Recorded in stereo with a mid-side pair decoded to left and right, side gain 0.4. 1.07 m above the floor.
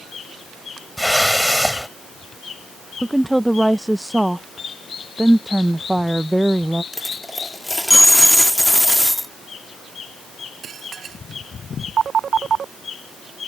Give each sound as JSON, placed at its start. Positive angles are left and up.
{"t": 1.0, "sound": "a whoosh", "azimuth_deg": 5}
{"t": 3.0, "sound": "a woman speaking", "azimuth_deg": -5}
{"t": 6.9, "sound": "a dropped coin", "azimuth_deg": 10}
{"t": 10.6, "sound": "dishes clattering", "azimuth_deg": -50}
{"t": 12.0, "sound": "a phone ringing", "azimuth_deg": -50}